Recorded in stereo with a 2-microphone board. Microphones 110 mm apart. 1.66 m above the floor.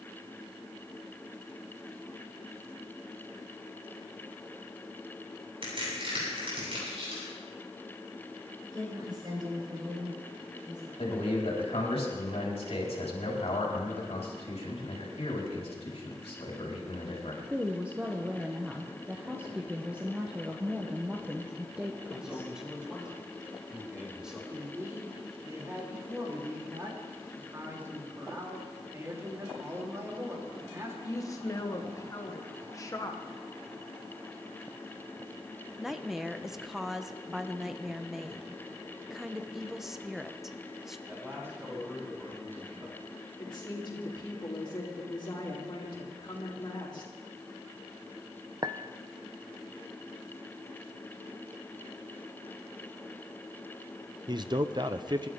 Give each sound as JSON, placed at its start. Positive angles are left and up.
{"t": 5.6, "sound": "a crack", "side_deg": -55, "distance_m": 7.5}
{"t": 8.6, "sound": "a woman speaking", "side_deg": -40, "distance_m": 8.0}
{"t": 11.0, "sound": "a man speaking", "side_deg": 65, "distance_m": 4.5}
{"t": 17.5, "sound": "a woman speaking", "side_deg": -15, "distance_m": 1.1}
{"t": 22.1, "sound": "a man speaking", "side_deg": -5, "distance_m": 6.0}
{"t": 24.5, "sound": "a man speaking", "side_deg": -25, "distance_m": 4.0}
{"t": 31.0, "sound": "a woman speaking", "side_deg": 30, "distance_m": 1.4}
{"t": 35.8, "sound": "a woman speaking", "side_deg": -5, "distance_m": 1.0}
{"t": 41.1, "sound": "a man speaking", "side_deg": -20, "distance_m": 8.0}
{"t": 43.4, "sound": "a woman speaking", "side_deg": 45, "distance_m": 3.5}
{"t": 48.6, "sound": "a clink", "side_deg": -35, "distance_m": 0.7}
{"t": 54.3, "sound": "a man speaking", "side_deg": -40, "distance_m": 0.8}